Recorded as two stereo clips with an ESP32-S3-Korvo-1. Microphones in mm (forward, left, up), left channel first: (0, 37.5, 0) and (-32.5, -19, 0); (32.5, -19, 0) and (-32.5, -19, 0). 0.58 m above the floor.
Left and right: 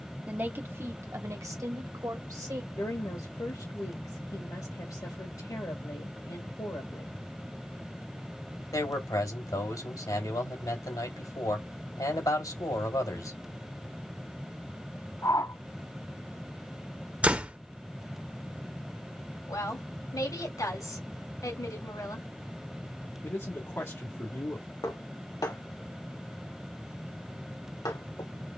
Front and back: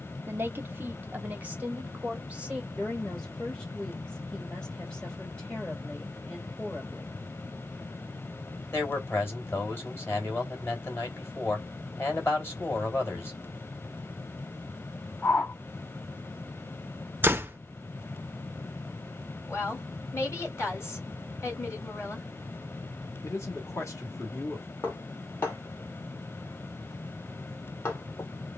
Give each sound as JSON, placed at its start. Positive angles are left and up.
{"t": 0.3, "sound": "a woman speaking", "azimuth_deg": -165, "distance_m": 0.9}
{"t": 2.7, "sound": "a woman speaking", "azimuth_deg": 75, "distance_m": 3.0}
{"t": 8.7, "sound": "a man speaking", "azimuth_deg": 55, "distance_m": 3.0}
{"t": 15.2, "sound": "a whoosh", "azimuth_deg": 60, "distance_m": 2.5}
{"t": 17.2, "sound": "a door slam", "azimuth_deg": -170, "distance_m": 0.6}
{"t": 19.5, "sound": "a woman speaking", "azimuth_deg": 45, "distance_m": 3.0}
{"t": 23.2, "sound": "a man speaking", "azimuth_deg": 25, "distance_m": 1.8}
{"t": 24.8, "sound": "dishes clattering", "azimuth_deg": 50, "distance_m": 2.0}